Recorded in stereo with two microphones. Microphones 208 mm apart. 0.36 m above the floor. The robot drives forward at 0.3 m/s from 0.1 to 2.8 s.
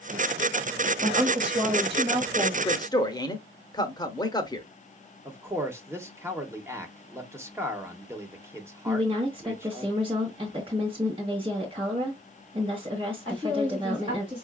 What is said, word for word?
My uncle swallowed two mouthfuls. Great story, ain't it? Come, come, wake up here. Of course, this cowardly act left a scar on Billy the Kid's heart. May we not expect the same result at the commencement of Asiatic cholera, and thus arrest the further development of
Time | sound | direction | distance
1.0 | a woman speaking | 30° right (ahead or behind) | 1.3 m
2.6 | a man speaking | 20° left (ahead or behind) | 0.8 m
5.2 | a man speaking | 15° right (ahead or behind) | 0.9 m
8.8 | a woman speaking | 25° right (ahead or behind) | 1.3 m
13.2 | a woman speaking | 25° right (ahead or behind) | 1.8 m